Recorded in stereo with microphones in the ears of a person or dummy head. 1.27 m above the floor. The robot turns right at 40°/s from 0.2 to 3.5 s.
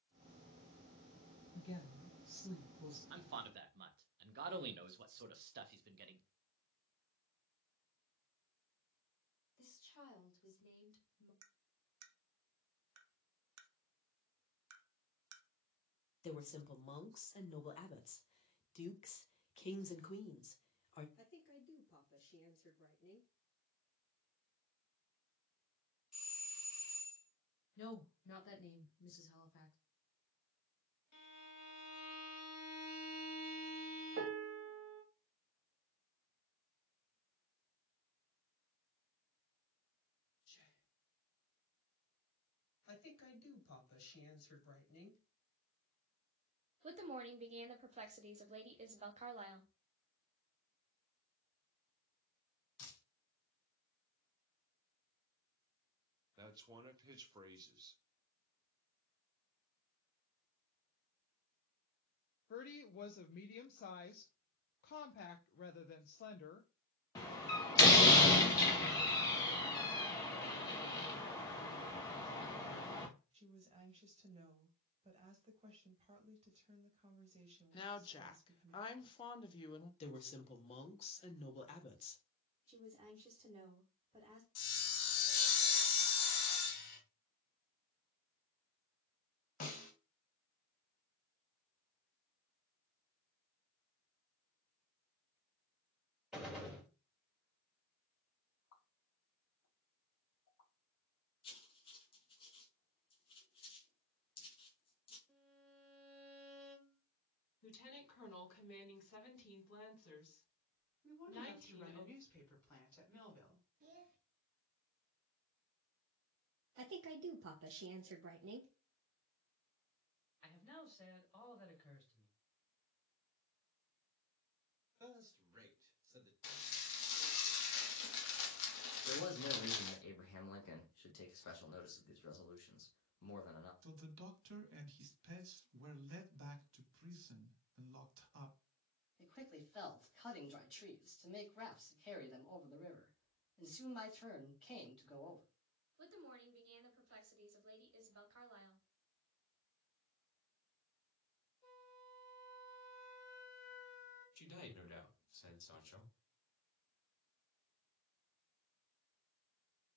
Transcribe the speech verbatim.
Again, sleep was I'm fond of that mutt, and God only knows what sort of stuff he's been getting. This child was named M- There were simple monks and noble abbots, dukes, kings and queens. Our I think I do, Papa, she answered, brightening. No, not that name, Missus Halifax. I think I do, Papa, she answered, brightening. With the morning began the perplexities of Lady Isabel Carlyle. That's one of his phrases. Bertie was of medium size, compact rather than slender. She was anxious to know, but asked the question partly to turn the conversation. Now, Jack, I'm fond of you, and there were simple monks and noble abbots. She was anxious to know, but asked. Lieutenant Colonel commanding seventeenth Lancers. We wanted enough to run a newspaper plant at Millville. Yeah. I think I do, Papa, she answered, brightening. I have now said all that occurs to me. First rate, said the... There was no reason that Abraham Lincoln should take special notice of these resolutions. More than enough. But the doctor and his pets were led back to prison and locked up. They quickly fell to cutting dry trees to make rafts to carry them over the river, and soon my turn came to go over. With the morning began the perplexities of Lady Isabel Carlyle. She died, no doubt, said Sancho.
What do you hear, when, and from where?
1.5 s a woman speaking: 145° left, 1.3 m; by 3.0 s 155° right, 1.3 m
3.1 s a man speaking: 65° right (ahead or behind), 0.7 m; by 6.2 s 50° right (ahead or behind), 0.7 m
9.6 s a woman speaking: 60° left (ahead or behind), 1.9 m
11.4 s tapping: 75° right (ahead or behind), 0.8 m
16.2 s a woman speaking: 30° left (ahead or behind), 0.8 m
21.2 s a woman speaking: 55° left (ahead or behind), 1.5 m
26.1 s a doorbell: centre (ahead or behind), 1.6 m
27.8 s a woman speaking: 60° left (ahead or behind), 0.7 m
31.1 s a violin: 75° left (ahead or behind), 2 m
34.2 s a piano: 45° right (ahead or behind), 0.8 m
40.5 s whispering: 55° left (ahead or behind), 1.2 m
42.9 s a woman speaking: 85° left, 2.5 m
46.8 s a woman speaking: 30° right (ahead or behind), 0.8 m
52.8 s a dropped coin: 75° left (ahead or behind), 2.5 m
56.4 s a man speaking: 20° right (ahead or behind), 0.8 m
62.5 s a woman speaking: 50° left (ahead or behind), 0.6 m
67.2 s a door slam: 20° left (ahead or behind), 1.2 m
73.3 s a woman speaking: 30° right (ahead or behind), 1.2 m
77.7 s a woman speaking: 25° left (ahead or behind), 0.6 m
80.0 s a woman speaking: 30° left (ahead or behind), 1.0 m
82.7 s a woman speaking: 20° right (ahead or behind), 1.1 m
84.5 s sawing: 80° left, 1.9 m
89.6 s a snare drum: 40° left (ahead or behind), 0.9 m
96.3 s a gunshot: 5° right (ahead or behind), 1.5 m
98.7 s a pop: 55° left (ahead or behind), 1.5 m
101.4 s writing: 25° left (ahead or behind), 0.8 m
105.3 s a violin: centre (ahead or behind), 1.0 m
107.6 s a woman speaking: 75° left (ahead or behind), 2.5 m
111.0 s a woman speaking: 15° left (ahead or behind), 2 m
113.8 s a child speaking: 40° right (ahead or behind), 0.9 m
116.8 s a woman speaking: 70° right (ahead or behind), 0.7 m
120.4 s a man speaking: 20° left (ahead or behind), 2 m
125.0 s a man speaking: 15° right (ahead or behind), 1.5 m
126.4 s dishes clattering: 70° left (ahead or behind), 1.3 m
129.1 s a man speaking: 80° left, 1.2 m
133.8 s a man speaking: 70° right (ahead or behind), 1.4 m
139.2 s a man speaking: 15° left (ahead or behind), 1.9 m
146.0 s a woman speaking: 75° right (ahead or behind), 1.6 m
151.6 s a flute: 15° left (ahead or behind), 0.9 m
154.4 s a man speaking: 80° left, 1.5 m